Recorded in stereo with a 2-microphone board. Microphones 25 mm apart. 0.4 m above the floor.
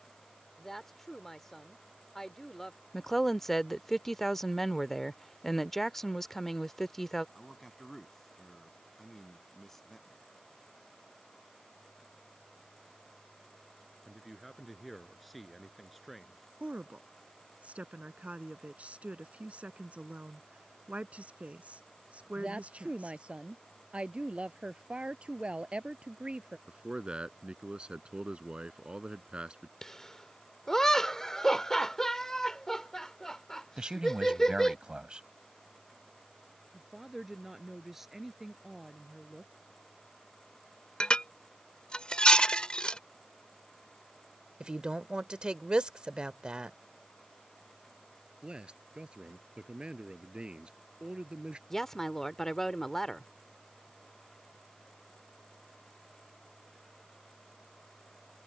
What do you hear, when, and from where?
0.6 s a woman speaking: 15° left (ahead or behind)
2.9 s a woman speaking: 15° left (ahead or behind)
7.3 s a man speaking: 10° left (ahead or behind)
14.1 s a man speaking: centre (ahead or behind)
16.6 s a woman speaking: 70° right (ahead or behind)
22.4 s a woman speaking: 50° right (ahead or behind)
26.7 s a man speaking: 45° right (ahead or behind)
29.8 s laughter: 20° left (ahead or behind)
33.8 s a man speaking: 40° right (ahead or behind)
36.7 s a woman speaking: 10° right (ahead or behind)
41.0 s dishes clattering: 45° left (ahead or behind)
44.6 s a woman speaking: 40° right (ahead or behind)
48.4 s a man speaking: 40° right (ahead or behind)
51.7 s a woman speaking: 20° left (ahead or behind)